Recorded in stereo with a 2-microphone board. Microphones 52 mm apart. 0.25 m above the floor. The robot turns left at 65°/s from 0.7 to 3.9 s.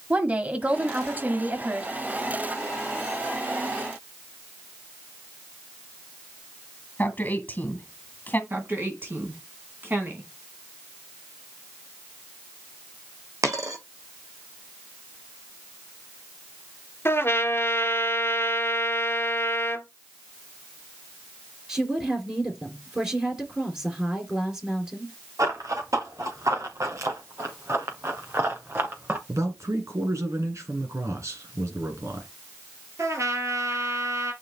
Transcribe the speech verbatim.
One day, a golden opportunity occurred. Chapter eighteen. Ken- Chapter eighteen. Kenny. She would have need of them, for she had to cross a high glass mountain. About three quarters of an inch from the cross, was the reply.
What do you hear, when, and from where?
0.1 s a woman speaking: 50° right, 1.3 m; by 1.9 s 130° right, 1.3 m
7.0 s a woman speaking: 25° left (ahead or behind), 1.7 m
8.5 s a woman speaking: 40° right (ahead or behind), 2.5 m
13.4 s a dropped coin: 80° right, 1.7 m
17.1 s a trumpet: 45° left (ahead or behind), 1.8 m
21.7 s a woman speaking: 20° right (ahead or behind), 2.5 m
25.4 s running footsteps: 80° right, 3.5 m; by 29.2 s 40° right (ahead or behind), 2.5 m
29.3 s a man speaking: 70° right (ahead or behind), 2.5 m
33.0 s a trumpet: 65° right (ahead or behind), 2.0 m